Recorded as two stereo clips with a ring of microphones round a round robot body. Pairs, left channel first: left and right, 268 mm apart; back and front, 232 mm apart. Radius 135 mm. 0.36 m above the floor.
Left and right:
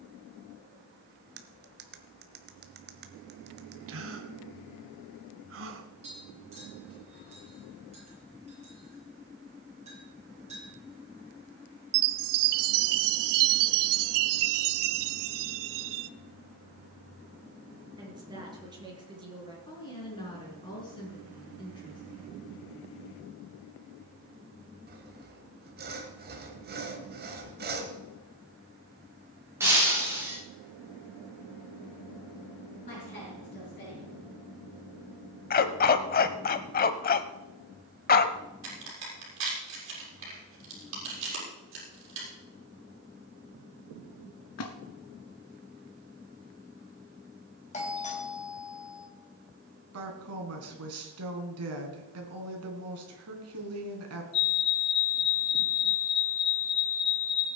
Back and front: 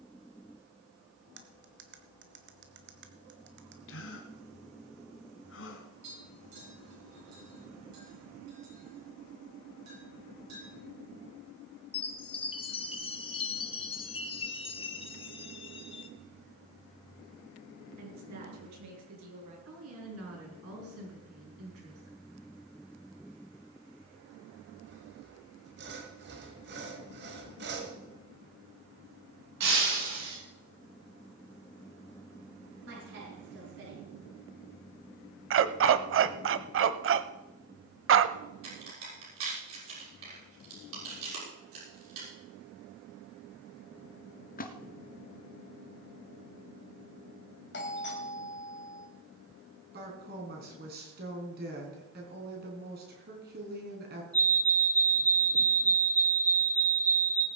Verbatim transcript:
And that's which makes the deal work. Oh yeah, nodding, all sympathy. Interesting. Mike's head is still spinning. Barcomas was stone dead, and only the most Herculean ep-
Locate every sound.
1.4 s cutlery clinking: 40° right, 1.2 m
3.9 s a gasp: 135° right, 1.3 m
6.0 s tapping: 20° right, 8 m
11.9 s a chime: 110° right, 0.6 m
18.0 s a woman speaking: 15° right, 5 m
19.7 s a woman speaking: 15° left, 6 m
24.9 s sawing: 40° right, 2 m
29.6 s breaking glass: 10° right, 7.5 m
32.8 s a woman speaking: 25° left, 6.5 m
35.5 s a dog barking: 30° left, 0.8 m
38.6 s a crack: 45° right, 6 m
44.6 s a splash: 125° left, 1.4 m
47.7 s a doorbell: 150° left, 3 m
49.9 s a woman speaking: 55° right, 3.5 m
54.3 s a fire alarm: 75° left, 5.5 m